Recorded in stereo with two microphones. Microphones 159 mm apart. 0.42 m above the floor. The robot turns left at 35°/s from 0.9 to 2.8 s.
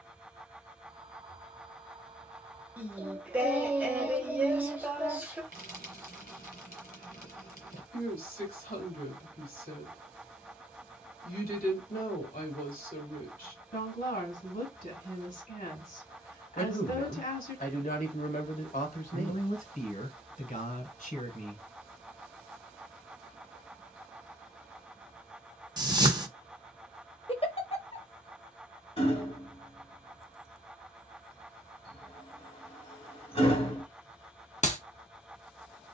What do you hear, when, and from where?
2.8 s singing: 10° right (ahead or behind), 1.0 m
5.5 s frying: 70° left (ahead or behind), 1.9 m
7.9 s a woman speaking: 65° left (ahead or behind), 2.5 m
13.7 s a woman speaking: 65° left (ahead or behind), 2.5 m
16.6 s a man speaking: 55° left (ahead or behind), 2 m
19.1 s a man speaking: 55° left (ahead or behind), 2 m
25.8 s a whoosh: 25° right (ahead or behind), 0.8 m
27.3 s a giggle: 35° left (ahead or behind), 0.8 m
29.0 s hammering: 40° left (ahead or behind), 1.6 m
34.6 s a clap: 45° left (ahead or behind), 0.8 m